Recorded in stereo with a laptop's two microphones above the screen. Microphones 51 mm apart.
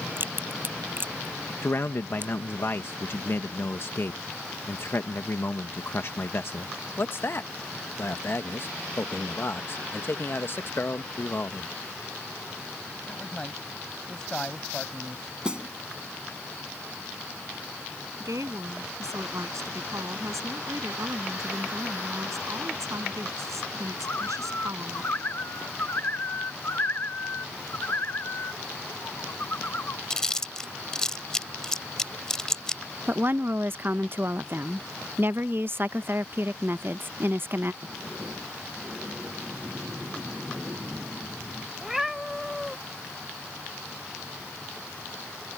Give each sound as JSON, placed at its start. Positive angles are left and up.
{"t": 0.2, "sound": "a crack", "side_deg": -45}
{"t": 1.6, "sound": "a man speaking", "side_deg": 45}
{"t": 7.0, "sound": "a man speaking", "side_deg": 45}
{"t": 13.1, "sound": "a man speaking", "side_deg": 15}
{"t": 15.4, "sound": "a snare drum", "side_deg": -20}
{"t": 18.2, "sound": "a woman speaking", "side_deg": -90}
{"t": 24.0, "sound": "a bird", "side_deg": 45}
{"t": 30.1, "sound": "chewing", "side_deg": 15}
{"t": 33.1, "sound": "a woman speaking", "side_deg": -45}
{"t": 37.8, "sound": "a sliding door", "side_deg": -50}
{"t": 41.8, "sound": "a cat meowing", "side_deg": -5}